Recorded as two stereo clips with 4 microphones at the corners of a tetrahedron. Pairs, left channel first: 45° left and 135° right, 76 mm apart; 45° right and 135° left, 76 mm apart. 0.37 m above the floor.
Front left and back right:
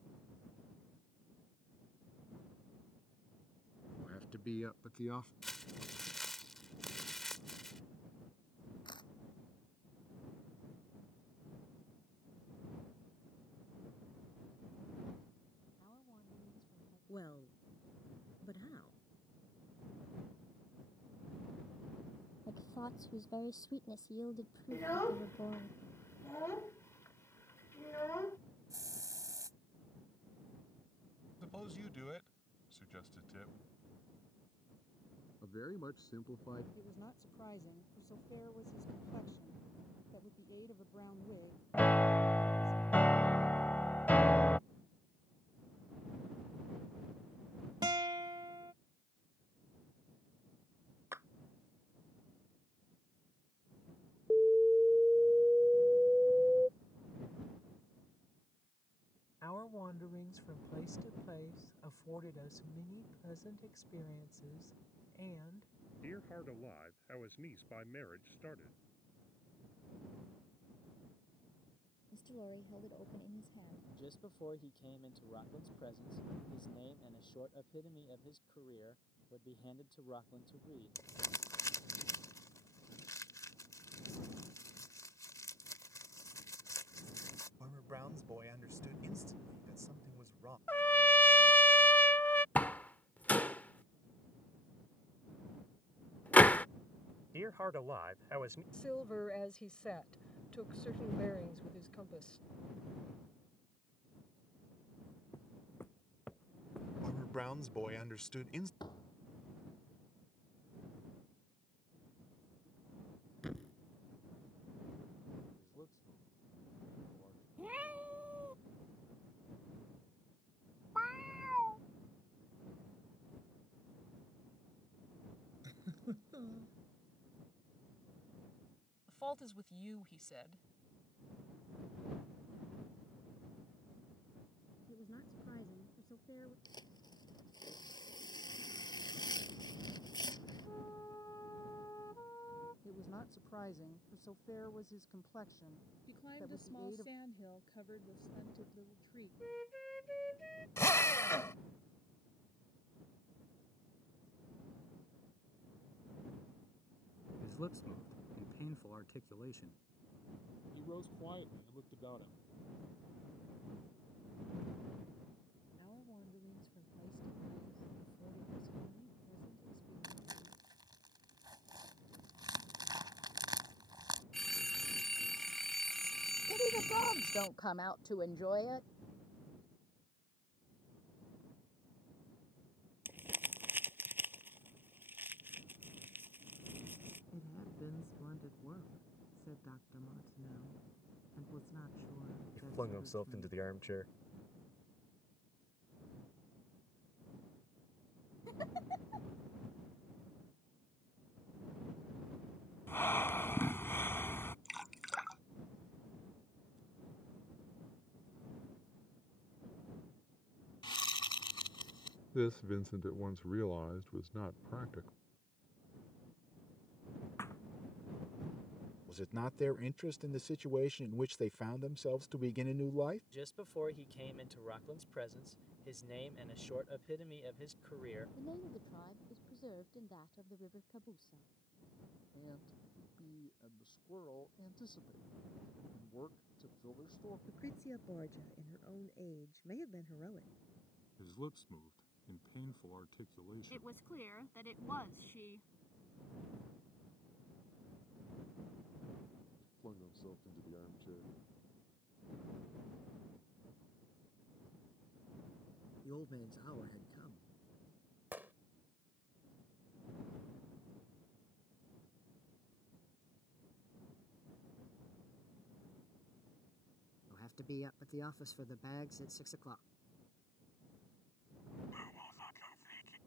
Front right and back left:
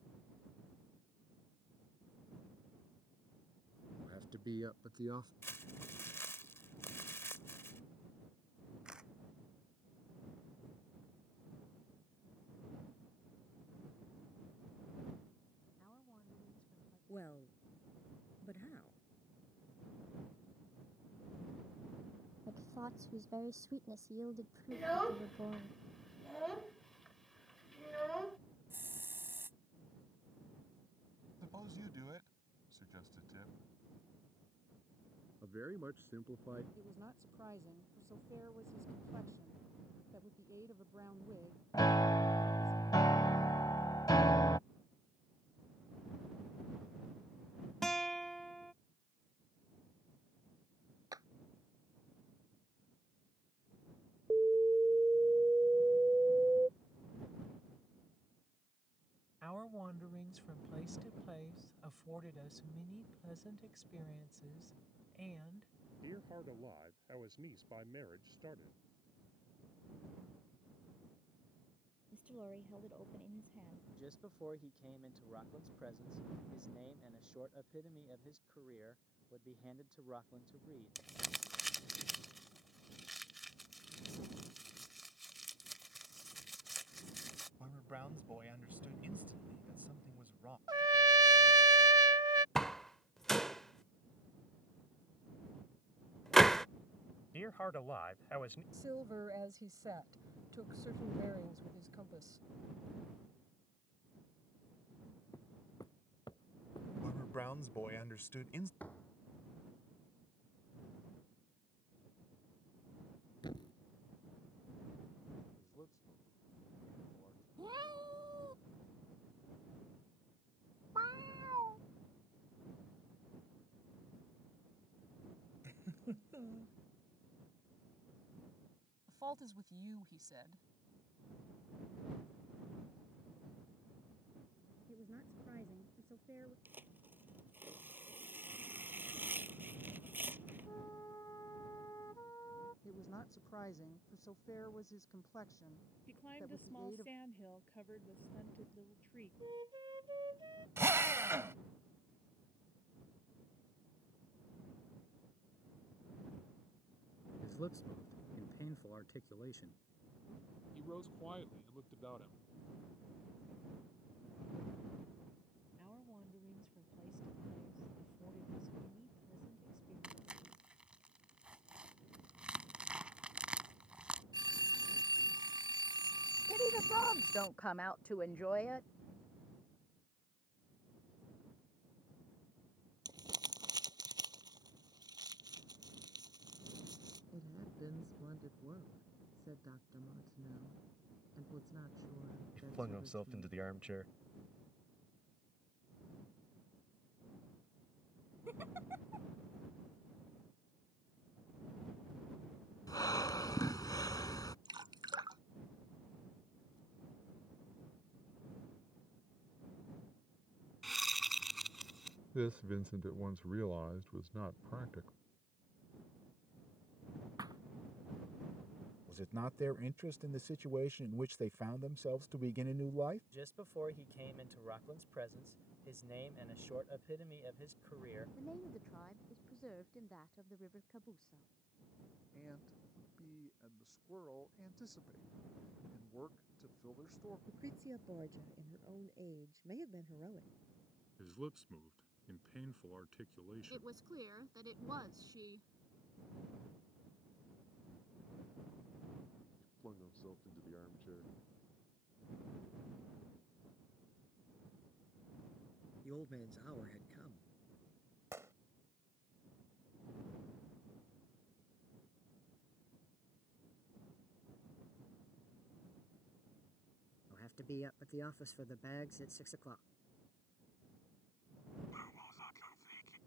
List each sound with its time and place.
4.0 s a man speaking: 120° left; by 5.3 s 125° left
5.4 s crumpling: 35° right
8.8 s a camera shutter: 55° left
15.8 s a woman speaking: 30° left
17.1 s a woman speaking: 15° left
22.5 s a woman speaking: 85° left
24.7 s a child speaking: 40° left
28.7 s a hiss: 170° right
31.4 s a man speaking: 130° left
35.4 s a man speaking: 75° left
36.7 s a woman speaking: 85° left
41.7 s a piano: 20° right
47.8 s a guitar: 130° right
51.1 s a clap: 170° left
54.3 s an alarm: 140° left
59.4 s a woman speaking: 50° left
66.0 s a man speaking: 110° left
72.1 s a woman speaking: 60° left
74.0 s a man speaking: 55° left
81.0 s crumpling: 45° left
87.6 s a man speaking: 165° right
90.7 s a trumpet: 110° left
92.5 s a door slam: 30° left
97.3 s a man speaking: 100° right
98.7 s a woman speaking: 120° left
105.3 s footsteps: straight ahead; by 106.9 s 45° right
107.0 s a man speaking: 30° right
108.8 s a door slam: 25° left
113.4 s a thud: 40° right
115.6 s a man speaking: straight ahead
117.6 s a cat meowing: 155° left
121.0 s a cat meowing: 145° left
125.6 s a giggle: 170° right
129.1 s a woman speaking: 125° left
134.9 s a woman speaking: 80° left
136.7 s tearing paper: 70° left
140.7 s a flute: straight ahead
142.8 s a woman speaking: straight ahead
146.1 s a woman speaking: 20° left
149.4 s a flute: 135° left
150.8 s a drill: 90° left
157.4 s a man speaking: straight ahead
160.7 s a man speaking: 35° left
165.8 s a woman speaking: 55° left
170.0 s tearing paper: 150° right
174.3 s a phone ringing: 130° left
176.5 s a woman speaking: 30° left
183.1 s crumpling: 165° left
187.3 s a woman speaking: 100° left
192.6 s a man speaking: 65° left
198.5 s a giggle: 80° left
202.9 s breathing: 10° right
204.7 s dripping: 135° left
210.8 s a whoosh: 45° left
212.3 s a man speaking: 95° left
217.4 s a thud: 100° left
219.1 s a man speaking: 145° left
223.3 s a man speaking: 130° left
228.4 s a woman speaking: 35° left
232.3 s a man speaking: 45° left
237.5 s a woman speaking: 95° left
241.2 s a man speaking: 50° left
243.7 s a woman speaking: 105° left
249.6 s a man speaking: 30° left
256.0 s a man speaking: 40° left
258.3 s a gunshot: 170° left
267.3 s a man speaking: 5° left
271.9 s whispering: 5° right